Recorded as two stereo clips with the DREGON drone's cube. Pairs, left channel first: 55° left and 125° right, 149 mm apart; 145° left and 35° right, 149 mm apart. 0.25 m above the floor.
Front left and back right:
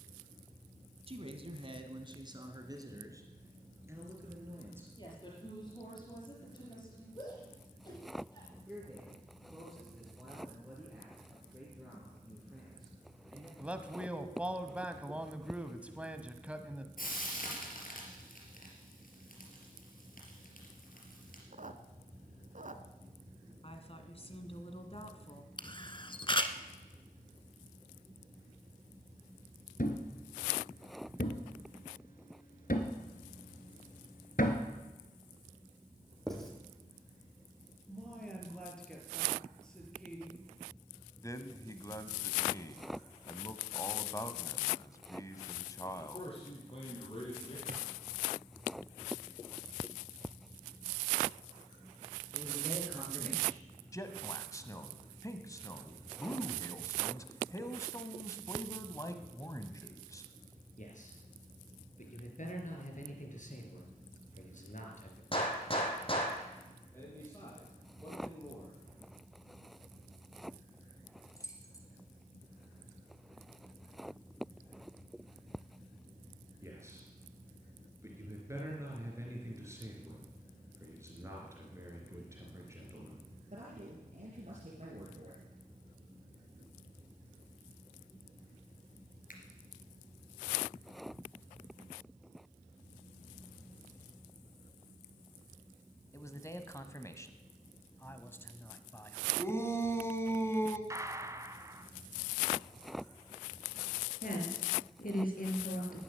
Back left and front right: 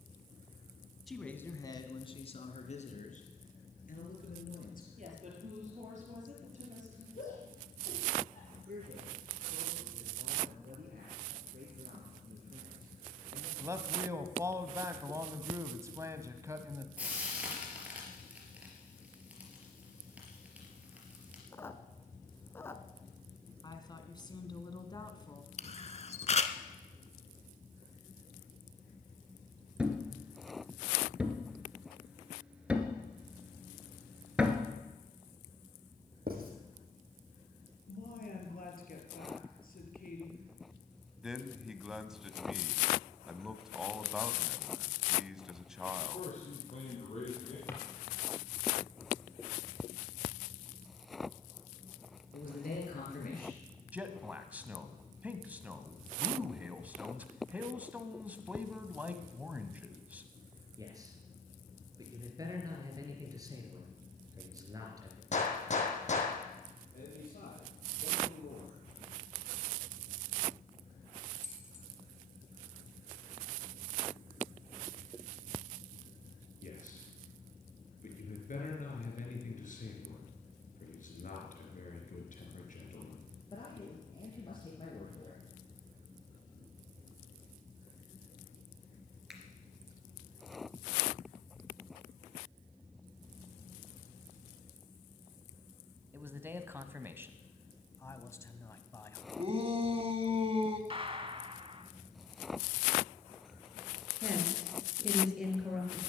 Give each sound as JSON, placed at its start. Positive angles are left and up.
{"t": 1.1, "sound": "a man speaking", "azimuth_deg": -125, "distance_m": 1.4}
{"t": 5.0, "sound": "a woman speaking", "azimuth_deg": 0, "distance_m": 5.5}
{"t": 7.2, "sound": "a shout", "azimuth_deg": 115, "distance_m": 8.5}
{"t": 8.7, "sound": "a man speaking", "azimuth_deg": -40, "distance_m": 4.5}
{"t": 13.6, "sound": "a man speaking", "azimuth_deg": -60, "distance_m": 1.0}
{"t": 17.0, "sound": "frying", "azimuth_deg": 45, "distance_m": 4.0}
{"t": 21.5, "sound": "a squeak", "azimuth_deg": -140, "distance_m": 0.9}
{"t": 23.6, "sound": "a woman speaking", "azimuth_deg": 90, "distance_m": 1.9}
{"t": 25.6, "sound": "a camera shutter", "azimuth_deg": 110, "distance_m": 0.9}
{"t": 29.8, "sound": "a thud", "azimuth_deg": 50, "distance_m": 1.5}
{"t": 36.3, "sound": "writing", "azimuth_deg": -30, "distance_m": 3.5}
{"t": 37.9, "sound": "a woman speaking", "azimuth_deg": 140, "distance_m": 4.0}
{"t": 41.2, "sound": "a man speaking", "azimuth_deg": 45, "distance_m": 0.9}
{"t": 46.0, "sound": "a man speaking", "azimuth_deg": 105, "distance_m": 8.0}
{"t": 47.7, "sound": "a drawer", "azimuth_deg": -140, "distance_m": 2.0}
{"t": 52.3, "sound": "a man speaking", "azimuth_deg": 135, "distance_m": 3.5}
{"t": 53.9, "sound": "a man speaking", "azimuth_deg": 30, "distance_m": 1.3}
{"t": 60.8, "sound": "a man speaking", "azimuth_deg": 30, "distance_m": 3.5}
{"t": 65.3, "sound": "a gunshot", "azimuth_deg": 110, "distance_m": 2.5}
{"t": 66.9, "sound": "a man speaking", "azimuth_deg": 130, "distance_m": 6.5}
{"t": 71.4, "sound": "keys jangling", "azimuth_deg": -10, "distance_m": 2.0}
{"t": 76.6, "sound": "a man speaking", "azimuth_deg": 165, "distance_m": 3.5}
{"t": 83.5, "sound": "a man speaking", "azimuth_deg": -160, "distance_m": 3.0}
{"t": 89.3, "sound": "a finger snap", "azimuth_deg": 50, "distance_m": 2.5}
{"t": 96.1, "sound": "a man speaking", "azimuth_deg": 20, "distance_m": 1.1}
{"t": 98.0, "sound": "a man speaking", "azimuth_deg": 105, "distance_m": 1.1}
{"t": 99.4, "sound": "a shout", "azimuth_deg": -10, "distance_m": 2.0}
{"t": 100.9, "sound": "a gunshot", "azimuth_deg": -65, "distance_m": 0.8}
{"t": 104.2, "sound": "a woman speaking", "azimuth_deg": 50, "distance_m": 4.5}